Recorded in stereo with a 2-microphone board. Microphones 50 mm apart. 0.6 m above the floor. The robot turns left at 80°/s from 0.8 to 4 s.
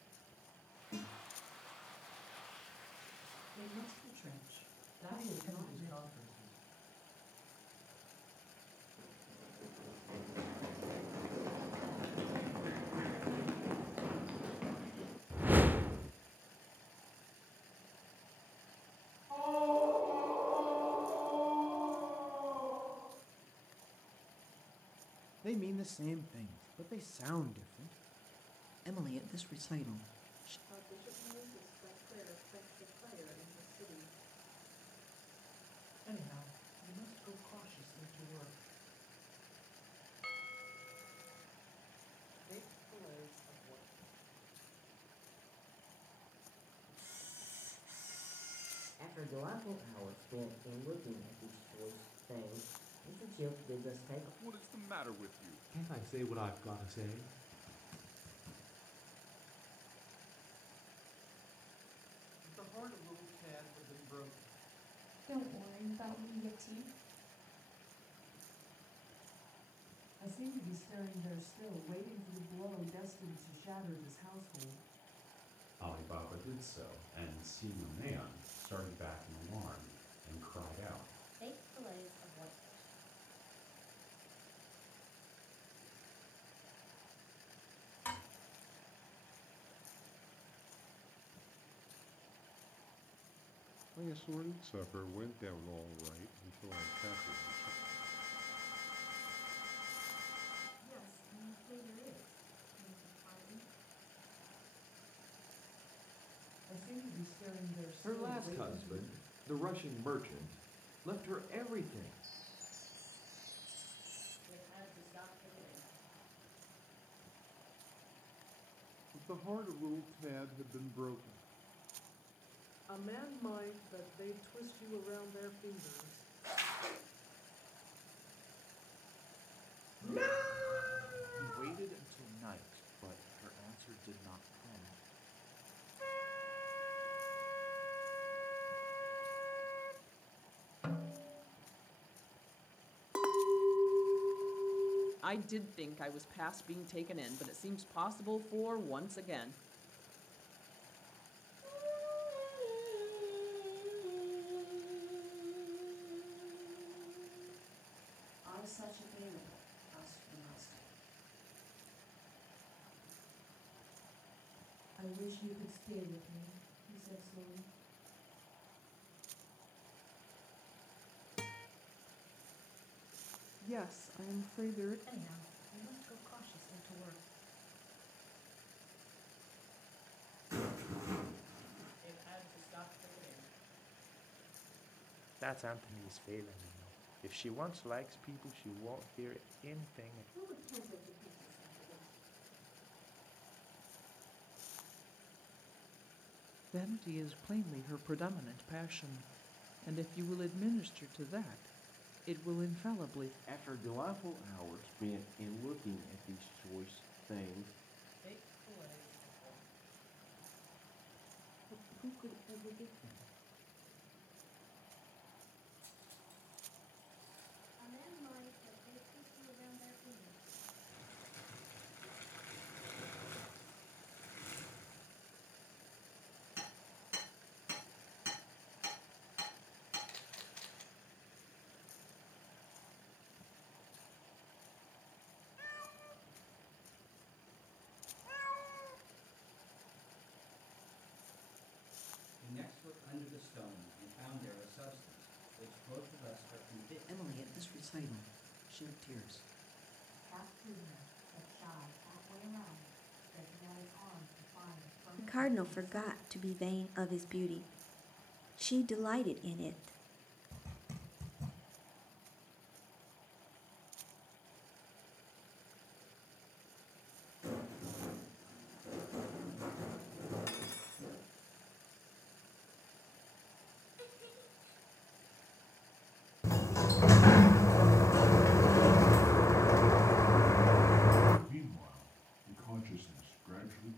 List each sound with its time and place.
0.9 s a guitar: 65° left (ahead or behind), 7.5 m; by 1.2 s 85° left, 7.5 m
3.5 s a woman speaking: 95° right, 7 m; by 6.1 s 130° right, 7 m
5.1 s a man speaking: 25° left (ahead or behind), 3 m
9.0 s running footsteps: 80° right, 3.5 m; by 15.2 s 5° right (ahead or behind), 1.3 m
15.3 s a whoosh: 35° right (ahead or behind), 0.7 m
19.3 s a scream: 25° right (ahead or behind), 5 m
25.4 s a man speaking: 5° left (ahead or behind), 0.6 m
28.9 s a man speaking: 10° left (ahead or behind), 0.9 m
30.7 s a woman speaking: 45° right (ahead or behind), 8.5 m
36.1 s a woman speaking: 20° left (ahead or behind), 3 m
40.2 s a bell: centre (ahead or behind), 3 m
42.5 s a woman speaking: 70° left (ahead or behind), 2.0 m
47.0 s a camera shutter: 45° right (ahead or behind), 7 m
49.0 s a man speaking: 60° right (ahead or behind), 2 m
54.4 s a man speaking: 40° right (ahead or behind), 0.7 m
55.7 s a man speaking: 10° right (ahead or behind), 1.3 m
57.5 s a zipper: 30° right (ahead or behind), 3.5 m
62.4 s a man speaking: 25° left (ahead or behind), 2.5 m
65.3 s a woman speaking: 75° right (ahead or behind), 3.5 m
70.2 s a woman speaking: 65° right (ahead or behind), 5 m
75.8 s a man speaking: 70° right (ahead or behind), 4 m
81.4 s a woman speaking: 30° right (ahead or behind), 3 m
88.0 s dishes clattering: 35° left (ahead or behind), 2 m
94.0 s a man speaking: 15° left (ahead or behind), 0.7 m
96.7 s an alarm: 70° right (ahead or behind), 3.5 m
100.8 s a woman speaking: 45° left (ahead or behind), 5 m
106.7 s a woman speaking: 20° right (ahead or behind), 3.5 m
108.0 s a man speaking: 30° right (ahead or behind), 1.6 m
112.2 s a chime: 70° right (ahead or behind), 1.0 m
114.5 s a woman speaking: 65° right (ahead or behind), 4 m
119.1 s a man speaking: 45° right (ahead or behind), 0.9 m
122.9 s a woman speaking: 65° left (ahead or behind), 1.8 m
126.4 s a splash: 75° right (ahead or behind), 5 m
130.0 s a scream: 10° right (ahead or behind), 3.5 m
131.4 s a man speaking: 35° right (ahead or behind), 1.2 m
136.0 s a flute: 45° left (ahead or behind), 0.7 m
140.8 s a snare drum: 15° right (ahead or behind), 1.9 m
143.2 s a clink: 20° right (ahead or behind), 0.5 m
145.2 s a woman speaking: 10° left (ahead or behind), 0.6 m
151.6 s singing: 55° right (ahead or behind), 6.5 m
158.4 s a woman speaking: 85° right, 8 m
165.0 s a woman speaking: 65° right (ahead or behind), 4 m
171.4 s a guitar: 15° left (ahead or behind), 0.5 m
173.6 s a woman speaking: centre (ahead or behind), 0.8 m
175.1 s a woman speaking: 35° left (ahead or behind), 3 m
180.5 s a rattle: 85° right, 6.5 m
182.0 s a woman speaking: 30° right (ahead or behind), 4 m
185.4 s a man speaking: 10° right (ahead or behind), 0.7 m
190.3 s a woman speaking: 70° right (ahead or behind), 7.5 m
196.7 s a woman speaking: 20° right (ahead or behind), 0.6 m
203.5 s a man speaking: 25° left (ahead or behind), 1.2 m
208.2 s a woman speaking: 40° left (ahead or behind), 3 m
211.7 s a man speaking: 55° left (ahead or behind), 1.3 m
215.8 s cutlery clinking: 40° right (ahead or behind), 3 m
217.8 s a woman speaking: 80° right, 4.5 m
220.9 s crumpling: 50° left (ahead or behind), 3.5 m
226.6 s hammering: 50° right (ahead or behind), 8 m
230.1 s a camera shutter: 25° left (ahead or behind), 2 m
235.6 s a cat meowing: 50° left (ahead or behind), 1.2 m
242.4 s a man speaking: 40° right (ahead or behind), 5.5 m
247.1 s a man speaking: centre (ahead or behind), 1.6 m
250.1 s a woman speaking: 55° right (ahead or behind), 6.5 m
255.2 s a woman speaking: 10° left (ahead or behind), 0.9 m
260.5 s a zipper: 85° right, 8.5 m
267.4 s a rattle: 85° right, 6 m
270.5 s cutlery clinking: 55° left (ahead or behind), 1.2 m
274.0 s a giggle: 45° right (ahead or behind), 2.5 m
276.4 s a sliding door: 75° left (ahead or behind), 0.6 m
281.5 s a man speaking: 40° right (ahead or behind), 5.5 m